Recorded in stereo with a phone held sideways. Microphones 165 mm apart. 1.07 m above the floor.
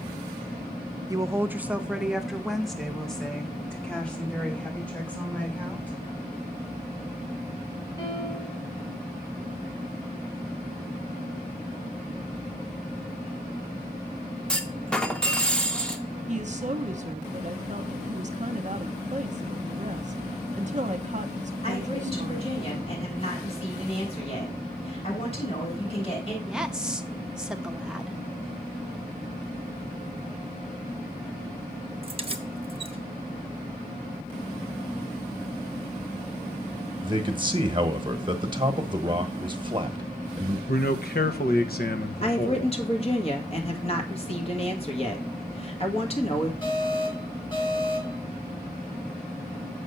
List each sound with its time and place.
1.1 s a woman speaking: 20° right (ahead or behind), 0.6 m; by 6.0 s 10° left (ahead or behind), 3 m
8.0 s a piano: 25° left (ahead or behind), 6.5 m
14.5 s a clunk: 5° left (ahead or behind), 0.9 m
16.3 s a woman speaking: 45° right (ahead or behind), 1.1 m
21.6 s a woman speaking: 35° left (ahead or behind), 7 m
26.5 s a woman speaking: 5° right (ahead or behind), 0.9 m
32.0 s keys jangling: 35° right (ahead or behind), 0.8 m
37.0 s a man speaking: 30° right (ahead or behind), 1.2 m
40.7 s a man speaking: 65° left (ahead or behind), 1.2 m
42.2 s a woman speaking: 35° left (ahead or behind), 1.9 m
46.6 s an alarm: 30° left (ahead or behind), 6.5 m